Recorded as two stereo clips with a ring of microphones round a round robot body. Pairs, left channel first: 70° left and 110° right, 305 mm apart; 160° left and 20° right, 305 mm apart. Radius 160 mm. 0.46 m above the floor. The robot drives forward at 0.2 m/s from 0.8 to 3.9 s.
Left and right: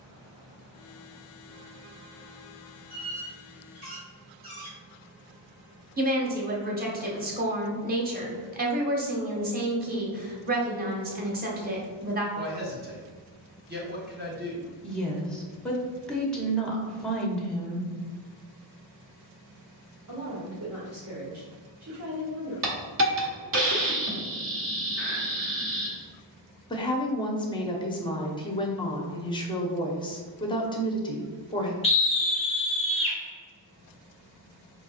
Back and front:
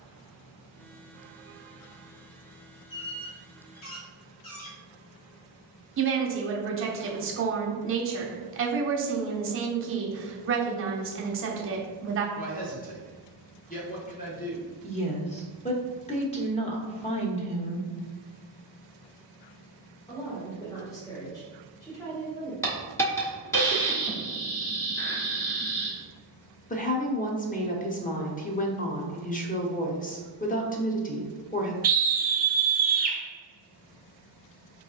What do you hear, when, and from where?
2.9 s a squeak: 175° right, 1.8 m
6.0 s a woman speaking: 60° right, 1.1 m
12.3 s a man speaking: 150° right, 1.5 m
14.8 s a woman speaking: 150° left, 1.0 m
20.1 s a woman speaking: 125° right, 1.7 m
22.6 s a hiss: 125° right, 1.3 m
26.7 s a woman speaking: 125° left, 0.7 m
31.8 s a scream: 15° left, 0.9 m